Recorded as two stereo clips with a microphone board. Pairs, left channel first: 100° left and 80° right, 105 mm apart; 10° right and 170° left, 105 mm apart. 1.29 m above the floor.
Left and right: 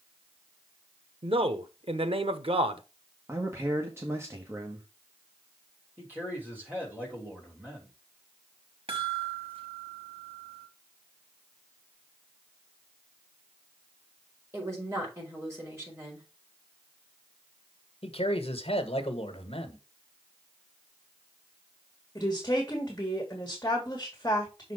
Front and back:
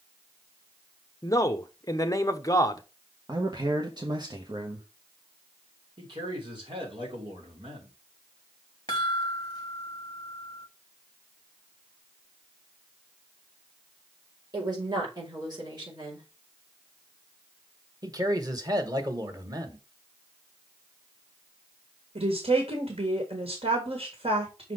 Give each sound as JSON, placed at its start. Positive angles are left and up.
{"t": 1.2, "sound": "a man speaking", "azimuth_deg": -70, "distance_m": 0.9}
{"t": 3.3, "sound": "a man speaking", "azimuth_deg": -145, "distance_m": 1.0}
{"t": 6.0, "sound": "a man speaking", "azimuth_deg": -150, "distance_m": 4.0}
{"t": 8.9, "sound": "a chime", "azimuth_deg": -60, "distance_m": 1.7}
{"t": 14.5, "sound": "a woman speaking", "azimuth_deg": -145, "distance_m": 4.5}
{"t": 18.0, "sound": "a man speaking", "azimuth_deg": 115, "distance_m": 1.3}
{"t": 22.1, "sound": "a woman speaking", "azimuth_deg": 160, "distance_m": 1.8}